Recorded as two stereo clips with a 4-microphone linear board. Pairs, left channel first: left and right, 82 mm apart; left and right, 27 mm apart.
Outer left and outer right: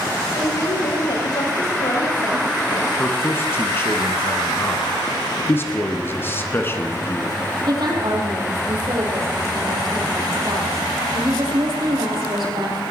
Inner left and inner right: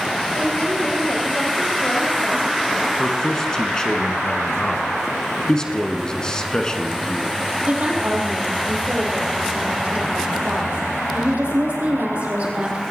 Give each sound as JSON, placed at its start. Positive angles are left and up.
{"t": 0.3, "sound": "a woman speaking", "side_deg": 70, "distance_m": 8.5}
{"t": 3.0, "sound": "a man speaking", "side_deg": 30, "distance_m": 1.6}
{"t": 7.7, "sound": "a woman speaking", "side_deg": -65, "distance_m": 5.0}